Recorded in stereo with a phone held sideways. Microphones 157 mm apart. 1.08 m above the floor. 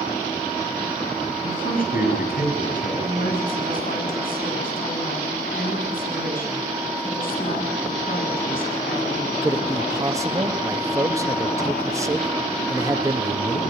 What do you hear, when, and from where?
1.4 s a man speaking: 70° left (ahead or behind), 9 m
3.0 s a woman speaking: 70° left (ahead or behind), 8 m
9.4 s a man speaking: 20° right (ahead or behind), 2.0 m